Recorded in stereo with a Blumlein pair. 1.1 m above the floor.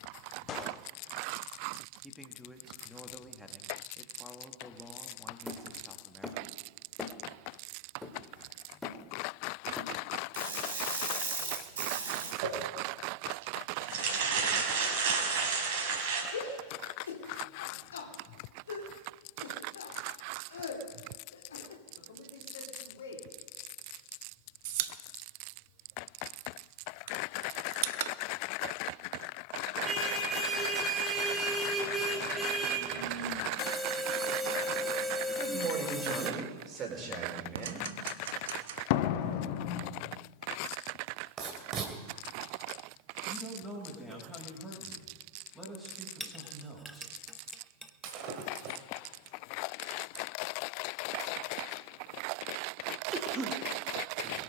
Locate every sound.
0.5 s a gunshot: 30° left, 1.3 m
2.0 s a man speaking: 5° left, 1.8 m
5.5 s hammering: 10° left, 1.8 m
10.3 s crushing: 65° right, 6.5 m
12.4 s crumpling: 50° right, 4 m
16.3 s a shout: 65° left, 3 m
22.0 s a man speaking: 60° left, 3 m
24.6 s a pop: 50° right, 0.6 m
29.9 s a car horn: straight ahead, 2.5 m
33.6 s an alarm: straight ahead, 1.2 m
35.3 s a man speaking: 25° right, 4.5 m
37.5 s ticking: 55° right, 0.9 m
38.9 s a door slam: 45° left, 0.9 m
41.4 s writing: 30° right, 2.5 m
43.3 s a man speaking: 5° right, 5 m
46.2 s a clink: straight ahead, 0.9 m
48.0 s breaking glass: 40° right, 2 m
53.1 s a cough: 20° right, 2 m